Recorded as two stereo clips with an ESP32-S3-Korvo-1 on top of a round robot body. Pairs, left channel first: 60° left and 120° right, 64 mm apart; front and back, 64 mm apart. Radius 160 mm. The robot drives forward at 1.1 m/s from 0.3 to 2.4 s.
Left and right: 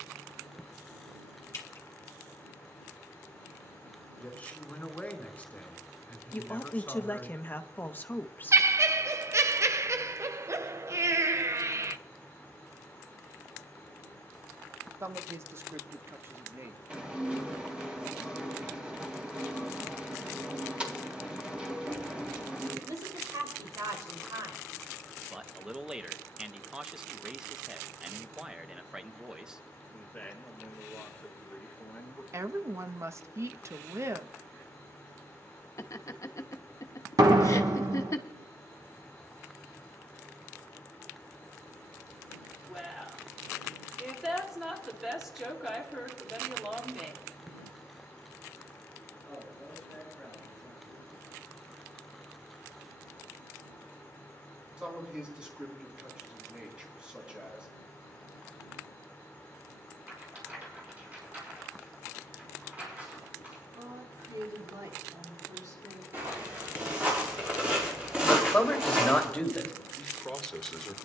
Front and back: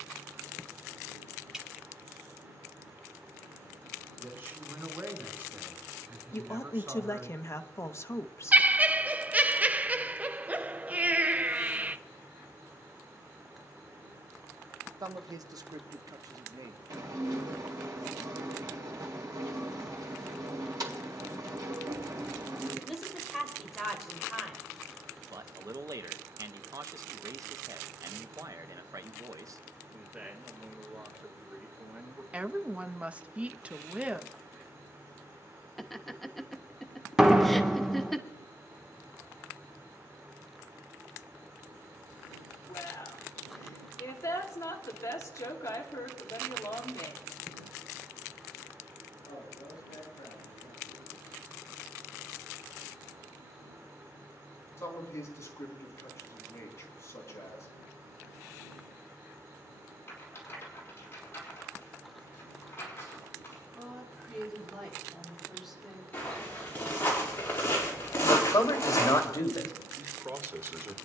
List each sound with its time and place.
1.5 s dripping: 100° left, 1.6 m; by 1.9 s 110° left, 1.7 m
4.2 s a man speaking: 125° left, 3 m
6.3 s a woman speaking: 15° left, 0.9 m
8.5 s laughter: 120° right, 0.5 m
15.0 s a man speaking: 165° right, 0.9 m
16.9 s dishes clattering: 170° left, 2.5 m
22.9 s a woman speaking: 95° right, 3 m
25.3 s a man speaking: 165° left, 0.8 m
29.9 s a man speaking: 115° left, 1.5 m
32.3 s a woman speaking: 115° right, 0.8 m
35.8 s laughter: 90° left, 1.1 m
37.2 s a door slam: 100° right, 1.2 m
42.7 s a woman speaking: 35° right, 2.5 m
49.2 s a man speaking: 25° right, 6.5 m
54.8 s a man speaking: 45° right, 4 m
60.1 s a rattle: 55° right, 6 m
63.7 s a woman speaking: 90° right, 9 m
66.1 s footsteps: 65° right, 5.5 m; by 69.3 s 40° right, 5.5 m
68.3 s a man speaking: 5° right, 2.5 m
70.0 s a man speaking: 140° left, 1.6 m